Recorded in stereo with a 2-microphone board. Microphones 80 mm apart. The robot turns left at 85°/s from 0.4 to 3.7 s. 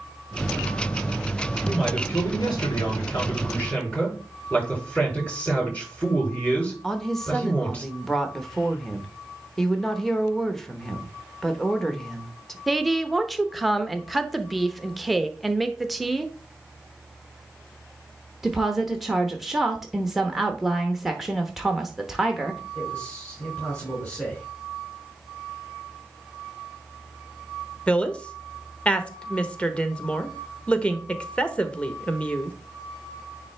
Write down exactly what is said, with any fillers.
He might have killed him yesterday on account of Grushenka, like the frantic, savage fool he is. On his son-in-law being brought before him, he would not hear a word from him, but ordered him to... Sadie, won't you come and cut the beef and cake and make the tea? Deposit a charge of shot in some outlying section of Thomas the Tiger. It was impossible to say. Phyllis? Asked Mister Dinsmore, looking excessively amused.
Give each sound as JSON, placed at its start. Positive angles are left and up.
{"t": 1.6, "sound": "a man speaking", "azimuth_deg": -170, "distance_m": 6.0}
{"t": 6.8, "sound": "a woman speaking", "side_deg": 5, "distance_m": 1.1}
{"t": 12.7, "sound": "a woman speaking", "side_deg": 0, "distance_m": 0.8}
{"t": 18.4, "sound": "a woman speaking", "side_deg": 0, "distance_m": 0.9}
{"t": 22.8, "sound": "a man speaking", "side_deg": 20, "distance_m": 4.0}
{"t": 27.9, "sound": "a woman speaking", "side_deg": 15, "distance_m": 1.0}